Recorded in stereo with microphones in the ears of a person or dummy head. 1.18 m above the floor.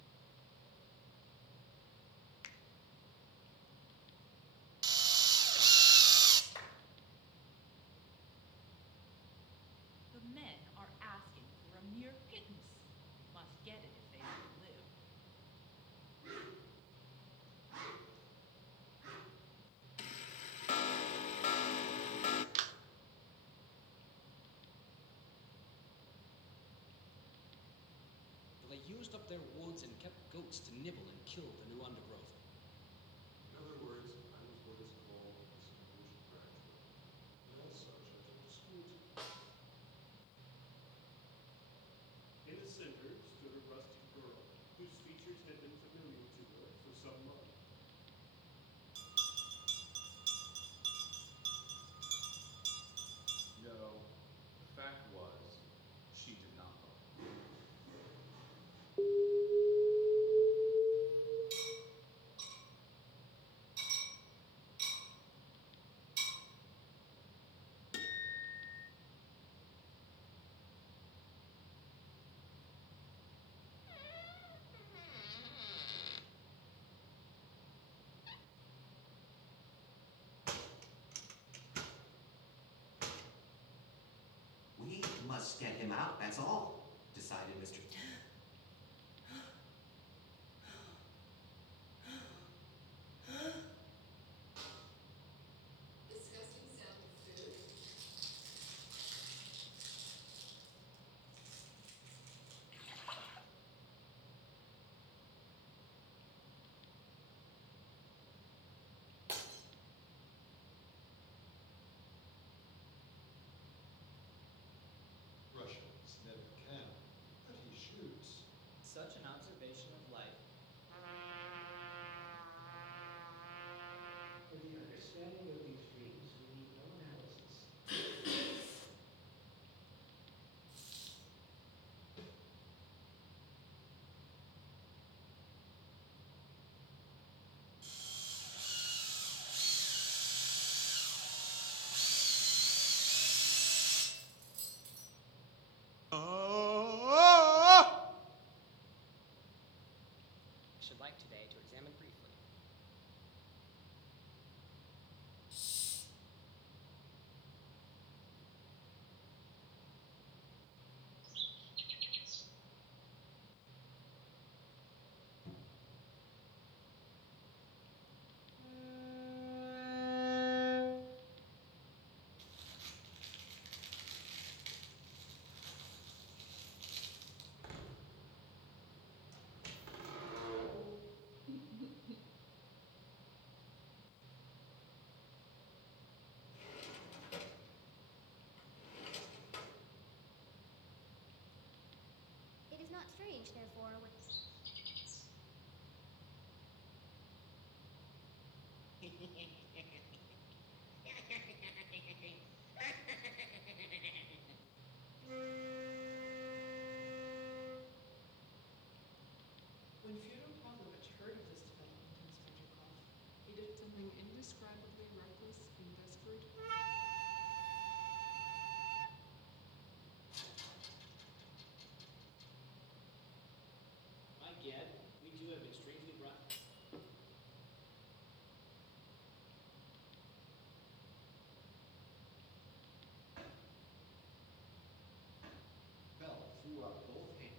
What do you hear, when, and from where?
2.4 s a finger snap: 90° left, 0.9 m
4.8 s a drill: 20° right (ahead or behind), 0.6 m
6.5 s a clap: 25° left (ahead or behind), 5.5 m
10.1 s a woman speaking: 5° right (ahead or behind), 1.3 m
14.2 s a whoosh: 60° right (ahead or behind), 2.5 m
20.0 s a chime: 35° left (ahead or behind), 0.5 m
22.6 s a clap: 40° right (ahead or behind), 0.5 m
28.6 s a man speaking: 35° left (ahead or behind), 1.3 m
33.5 s a man speaking: 80° right, 5.5 m
39.2 s a snare drum: centre (ahead or behind), 1.0 m
42.5 s a man speaking: 80° left, 2.5 m
49.0 s a bell: 60° right (ahead or behind), 2.5 m
53.5 s a man speaking: 15° right (ahead or behind), 2.5 m
57.2 s running footsteps: 65° right (ahead or behind), 6 m; by 58.8 s 55° right (ahead or behind), 5 m
59.0 s an alarm: 5° left (ahead or behind), 0.9 m
61.5 s cutlery clinking: 65° right (ahead or behind), 4.5 m
67.9 s a guitar: 65° left (ahead or behind), 1.3 m
73.9 s a squeak: 20° left (ahead or behind), 0.6 m
80.5 s a door slam: 45° right (ahead or behind), 1.0 m
84.8 s a man speaking: 60° left (ahead or behind), 2.5 m
87.9 s a gasp: 25° left (ahead or behind), 4.5 m
94.6 s a snare drum: 80° right, 4.5 m
96.1 s crumpling: 85° right, 4.5 m
102.7 s a splash: 5° left (ahead or behind), 0.7 m
109.3 s breaking glass: 15° right (ahead or behind), 2.5 m
115.5 s a man speaking: 70° left (ahead or behind), 4 m
118.8 s a man speaking: 40° right (ahead or behind), 1.7 m
120.9 s a trumpet: 85° right, 1.2 m
124.5 s a man speaking: 60° right (ahead or behind), 5 m
127.9 s throat clearing: 70° left (ahead or behind), 2.5 m
130.7 s a dropped coin: centre (ahead or behind), 0.6 m
132.2 s a snare drum: 25° left (ahead or behind), 5 m
137.8 s a drill: 25° right (ahead or behind), 2.5 m
144.1 s keys jangling: 65° right (ahead or behind), 5.5 m
146.1 s a scream: 15° right (ahead or behind), 0.5 m
150.8 s a man speaking: 20° right (ahead or behind), 0.8 m
155.5 s a hiss: 55° left (ahead or behind), 1.0 m
161.2 s a bird: 35° right (ahead or behind), 1.4 m
165.4 s a cupboard door: 45° left (ahead or behind), 2.5 m
168.6 s a violin: 85° right, 6 m
172.4 s a crack: 40° right (ahead or behind), 2.5 m
177.6 s a door slam: 50° right (ahead or behind), 2.5 m
181.5 s laughter: 50° right (ahead or behind), 1.3 m
186.5 s a drawer: 40° left (ahead or behind), 2 m
192.7 s a woman speaking: 45° right (ahead or behind), 0.8 m
194.2 s a bird: 10° left (ahead or behind), 1.4 m
199.0 s laughter: 40° left (ahead or behind), 1.3 m
205.2 s a flute: 40° right (ahead or behind), 1.0 m
210.0 s a woman speaking: 55° left (ahead or behind), 4 m
213.8 s a woman speaking: 70° left (ahead or behind), 1.6 m
216.6 s a flute: 45° right (ahead or behind), 0.7 m
220.3 s a rattle: 80° left, 4 m
224.4 s a man speaking: 30° left (ahead or behind), 4.5 m
226.5 s a clunk: 5° left (ahead or behind), 1.1 m
233.4 s a drawer: 50° right (ahead or behind), 4 m
236.2 s a man speaking: 45° right (ahead or behind), 3.5 m